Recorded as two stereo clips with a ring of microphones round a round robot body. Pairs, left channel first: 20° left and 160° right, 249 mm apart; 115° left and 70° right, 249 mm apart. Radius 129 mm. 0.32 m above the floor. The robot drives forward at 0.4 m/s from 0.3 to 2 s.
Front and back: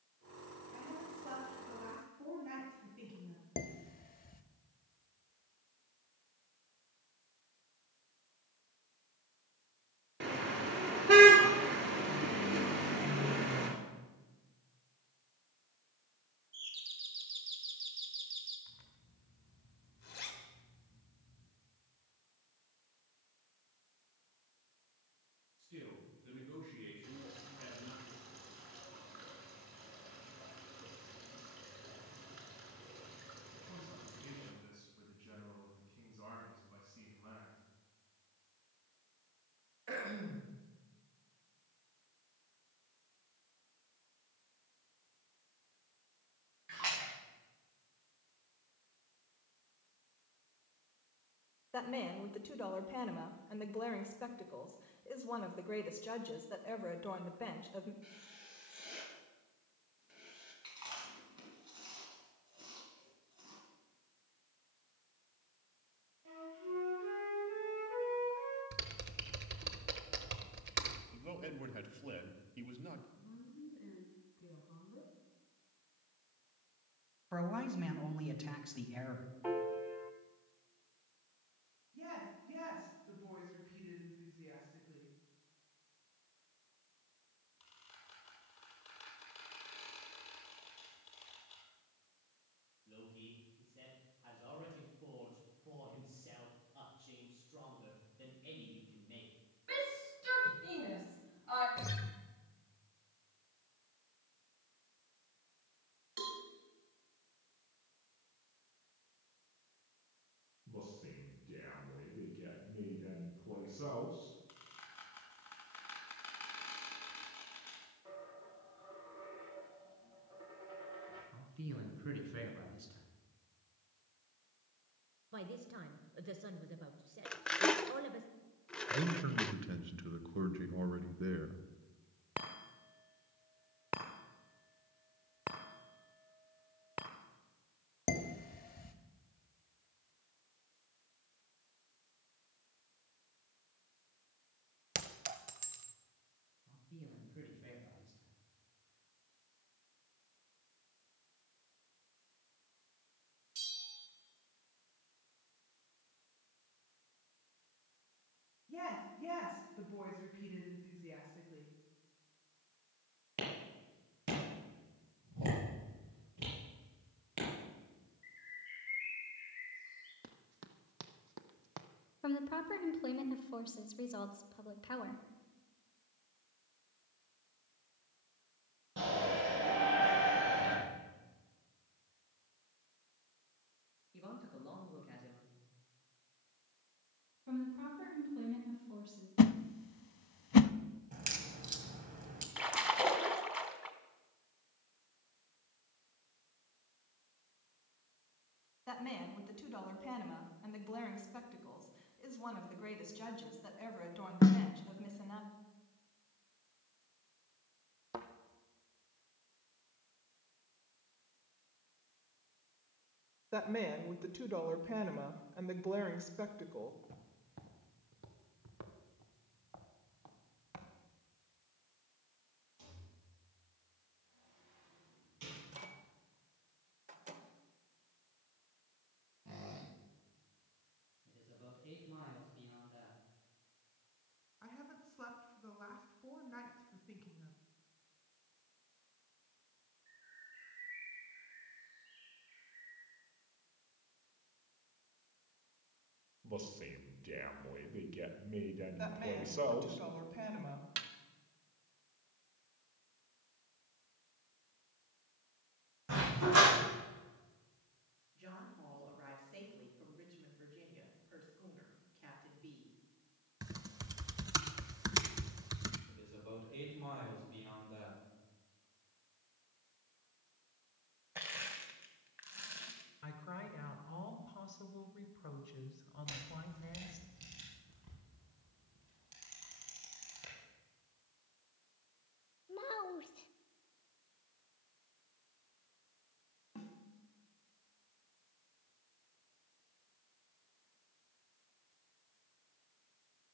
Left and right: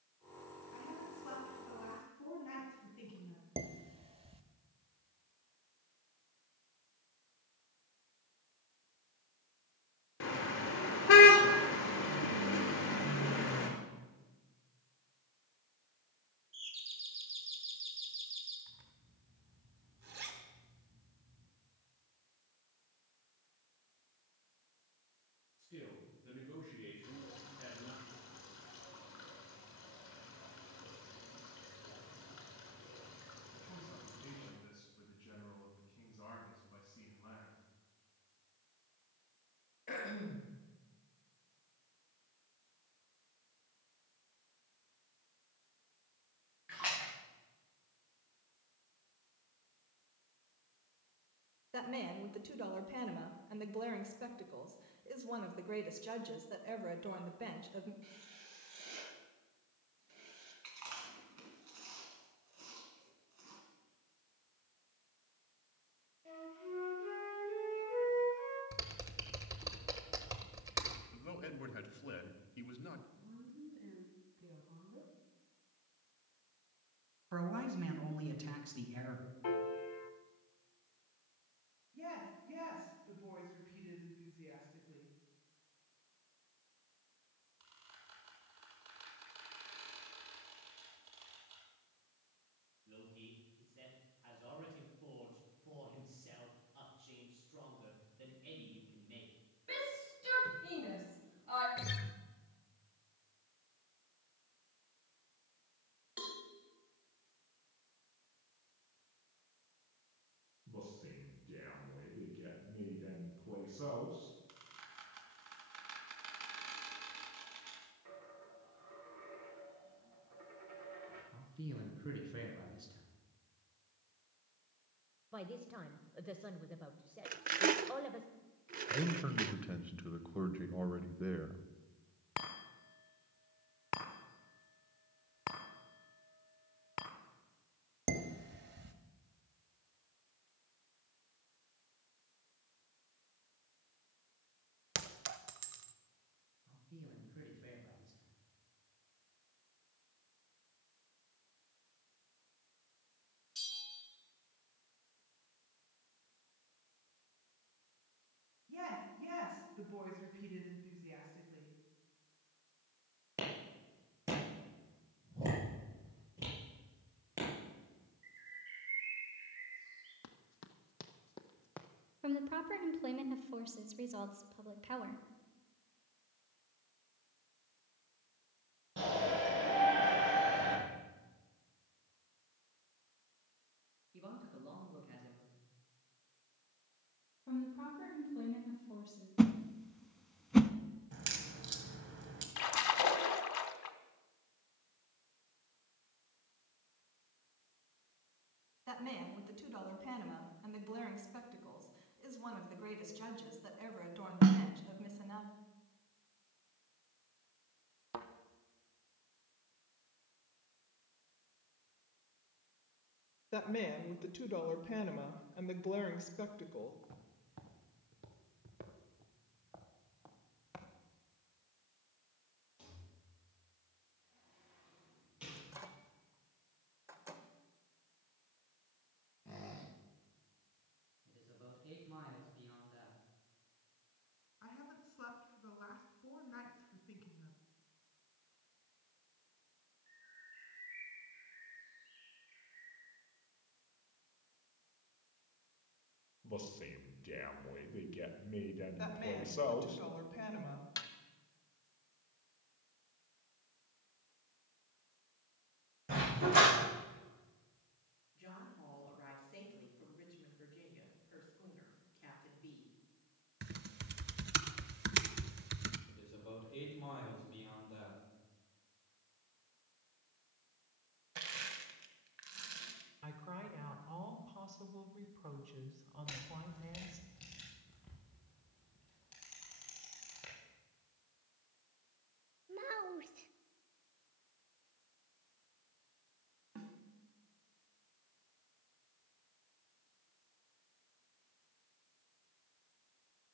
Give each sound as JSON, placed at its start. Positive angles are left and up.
{"t": 0.7, "sound": "a woman speaking", "azimuth_deg": 145, "distance_m": 5.5}
{"t": 3.6, "sound": "dishes clattering", "azimuth_deg": -10, "distance_m": 1.0}
{"t": 10.2, "sound": "a car horn", "azimuth_deg": 155, "distance_m": 3.5}
{"t": 16.5, "sound": "a doorbell", "azimuth_deg": -125, "distance_m": 2.5}
{"t": 18.7, "sound": "a zipper", "azimuth_deg": -25, "distance_m": 2.0}
{"t": 25.6, "sound": "a man speaking", "azimuth_deg": -145, "distance_m": 7.0}
{"t": 27.0, "sound": "dripping", "azimuth_deg": 150, "distance_m": 3.5}
{"t": 33.5, "sound": "a man speaking", "azimuth_deg": -175, "distance_m": 4.0}
{"t": 39.9, "sound": "throat clearing", "azimuth_deg": 170, "distance_m": 4.5}
{"t": 46.7, "sound": "a splash", "azimuth_deg": -150, "distance_m": 8.5}
{"t": 51.7, "sound": "a woman speaking", "azimuth_deg": -55, "distance_m": 1.4}
{"t": 58.0, "sound": "writing", "azimuth_deg": -70, "distance_m": 3.5}
{"t": 60.6, "sound": "chewing", "azimuth_deg": -85, "distance_m": 4.0}
{"t": 66.2, "sound": "a flute", "azimuth_deg": -130, "distance_m": 6.0}
{"t": 68.7, "sound": "typing on a keyboard", "azimuth_deg": -140, "distance_m": 1.2}
{"t": 71.1, "sound": "a man speaking", "azimuth_deg": 150, "distance_m": 1.6}
{"t": 73.2, "sound": "a woman speaking", "azimuth_deg": -20, "distance_m": 3.0}
{"t": 77.3, "sound": "a man speaking", "azimuth_deg": -70, "distance_m": 3.0}
{"t": 79.4, "sound": "a piano", "azimuth_deg": 120, "distance_m": 1.3}
{"t": 81.9, "sound": "a woman speaking", "azimuth_deg": -120, "distance_m": 8.0}
{"t": 87.6, "sound": "a squeak", "azimuth_deg": -45, "distance_m": 5.0}
{"t": 92.9, "sound": "a man speaking", "azimuth_deg": -90, "distance_m": 8.0}
{"t": 99.7, "sound": "a shout", "azimuth_deg": -135, "distance_m": 9.0}
{"t": 101.8, "sound": "a guitar", "azimuth_deg": 95, "distance_m": 1.1}
{"t": 106.2, "sound": "a cowbell", "azimuth_deg": -150, "distance_m": 3.0}
{"t": 110.7, "sound": "a man speaking", "azimuth_deg": -105, "distance_m": 4.0}
{"t": 114.5, "sound": "a squeak", "azimuth_deg": -60, "distance_m": 2.5}
{"t": 118.0, "sound": "a dropped coin", "azimuth_deg": -85, "distance_m": 6.0}
{"t": 121.3, "sound": "a man speaking", "azimuth_deg": -140, "distance_m": 3.5}
{"t": 125.3, "sound": "a woman speaking", "azimuth_deg": -150, "distance_m": 1.2}
{"t": 127.2, "sound": "cutlery clinking", "azimuth_deg": -60, "distance_m": 0.5}
{"t": 128.9, "sound": "a man speaking", "azimuth_deg": -150, "distance_m": 1.2}
{"t": 132.4, "sound": "a chime", "azimuth_deg": 120, "distance_m": 1.3}
{"t": 138.1, "sound": "dishes clattering", "azimuth_deg": -25, "distance_m": 1.3}
{"t": 144.9, "sound": "a clink", "azimuth_deg": -105, "distance_m": 0.8}
{"t": 146.7, "sound": "a man speaking", "azimuth_deg": -95, "distance_m": 7.0}
{"t": 153.6, "sound": "a bell", "azimuth_deg": -160, "distance_m": 3.0}
{"t": 158.7, "sound": "a woman speaking", "azimuth_deg": -70, "distance_m": 5.0}
{"t": 163.4, "sound": "a clap", "azimuth_deg": -145, "distance_m": 5.5}
{"t": 168.2, "sound": "a bird", "azimuth_deg": -35, "distance_m": 3.0}
{"t": 170.2, "sound": "running footsteps", "azimuth_deg": 145, "distance_m": 1.2}
{"t": 172.2, "sound": "a woman speaking", "azimuth_deg": -30, "distance_m": 1.4}
{"t": 179.0, "sound": "a shout", "azimuth_deg": -115, "distance_m": 9.0}
{"t": 184.1, "sound": "a man speaking", "azimuth_deg": -70, "distance_m": 5.5}
{"t": 187.5, "sound": "a woman speaking", "azimuth_deg": -170, "distance_m": 7.0}
{"t": 189.4, "sound": "a whoosh", "azimuth_deg": 25, "distance_m": 0.5}
{"t": 191.1, "sound": "a crack", "azimuth_deg": -100, "distance_m": 1.9}
{"t": 192.6, "sound": "a splash", "azimuth_deg": 115, "distance_m": 1.1}
{"t": 198.9, "sound": "a woman speaking", "azimuth_deg": -65, "distance_m": 3.0}
{"t": 204.4, "sound": "a snare drum", "azimuth_deg": -55, "distance_m": 0.7}
{"t": 208.1, "sound": "a thud", "azimuth_deg": -80, "distance_m": 1.4}
{"t": 213.5, "sound": "a woman speaking", "azimuth_deg": 130, "distance_m": 1.0}
{"t": 217.0, "sound": "footsteps", "azimuth_deg": -95, "distance_m": 2.0}
{"t": 222.8, "sound": "a rattle", "azimuth_deg": -155, "distance_m": 5.0}
{"t": 225.6, "sound": "a microwave", "azimuth_deg": -135, "distance_m": 1.3}
{"t": 229.4, "sound": "a squeak", "azimuth_deg": -165, "distance_m": 6.0}
{"t": 231.2, "sound": "a man speaking", "azimuth_deg": -95, "distance_m": 4.5}
{"t": 234.6, "sound": "a woman speaking", "azimuth_deg": 110, "distance_m": 1.8}
{"t": 240.1, "sound": "a bird", "azimuth_deg": -130, "distance_m": 5.5}
{"t": 246.4, "sound": "a man speaking", "azimuth_deg": 160, "distance_m": 1.7}
{"t": 249.0, "sound": "a woman speaking", "azimuth_deg": 155, "distance_m": 2.5}
{"t": 251.0, "sound": "a snare drum", "azimuth_deg": -175, "distance_m": 1.0}
{"t": 256.1, "sound": "a dog barking", "azimuth_deg": -125, "distance_m": 9.0}
{"t": 258.4, "sound": "a woman speaking", "azimuth_deg": 170, "distance_m": 6.5}
{"t": 263.6, "sound": "typing on a keyboard", "azimuth_deg": -90, "distance_m": 0.7}
{"t": 266.1, "sound": "a man speaking", "azimuth_deg": 180, "distance_m": 8.0}
{"t": 271.4, "sound": "crushing", "azimuth_deg": -75, "distance_m": 1.9}
{"t": 273.2, "sound": "a woman speaking", "azimuth_deg": -10, "distance_m": 1.6}
{"t": 276.3, "sound": "a camera shutter", "azimuth_deg": -160, "distance_m": 4.0}
{"t": 282.7, "sound": "a child speaking", "azimuth_deg": -35, "distance_m": 0.5}
{"t": 286.8, "sound": "a snare drum", "azimuth_deg": -40, "distance_m": 2.5}